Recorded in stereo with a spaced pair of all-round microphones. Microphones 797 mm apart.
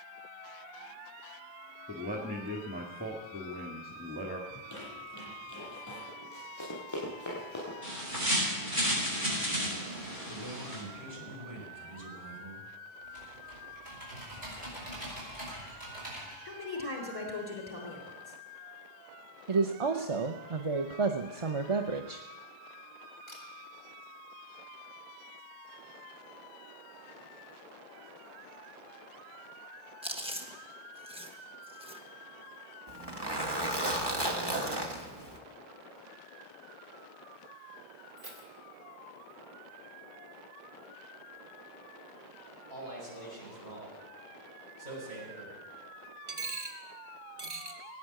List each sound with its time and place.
1.9 s a man speaking: 10° right (ahead or behind), 1.7 m
4.5 s a squeak: 20° left (ahead or behind), 9 m
6.2 s running footsteps: 25° left (ahead or behind), 9.5 m; by 7.7 s 20° left (ahead or behind), 9 m
7.8 s a bird: 85° right, 6.5 m
10.3 s a man speaking: 25° right (ahead or behind), 5 m
13.0 s typing on a keyboard: 70° right (ahead or behind), 6 m
16.4 s a woman speaking: 25° left (ahead or behind), 3 m
19.5 s a woman speaking: 40° right (ahead or behind), 0.8 m
23.3 s a camera shutter: 35° right (ahead or behind), 3.5 m
30.0 s chewing: 5° right (ahead or behind), 1.2 m
32.9 s a zipper: 30° right (ahead or behind), 1.4 m
38.2 s keys jangling: 75° right (ahead or behind), 2.5 m
42.7 s a man speaking: 80° right, 7 m
46.3 s a dropped coin: 60° right (ahead or behind), 1.6 m